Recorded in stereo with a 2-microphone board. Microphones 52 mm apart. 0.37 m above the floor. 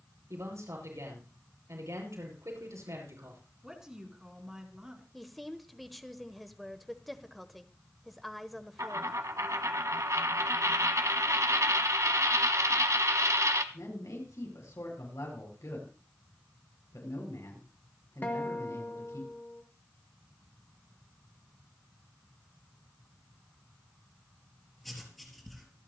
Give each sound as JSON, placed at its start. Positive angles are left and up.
{"t": 0.3, "sound": "a man speaking", "side_deg": -75, "distance_m": 6.5}
{"t": 3.6, "sound": "a woman speaking", "side_deg": -10, "distance_m": 4.0}
{"t": 5.1, "sound": "a woman speaking", "side_deg": 0, "distance_m": 1.1}
{"t": 8.8, "sound": "a dropped coin", "side_deg": -75, "distance_m": 1.1}
{"t": 13.7, "sound": "a man speaking", "side_deg": 80, "distance_m": 7.5}
{"t": 18.2, "sound": "a guitar", "side_deg": 35, "distance_m": 1.4}
{"t": 24.8, "sound": "writing", "side_deg": 0, "distance_m": 4.0}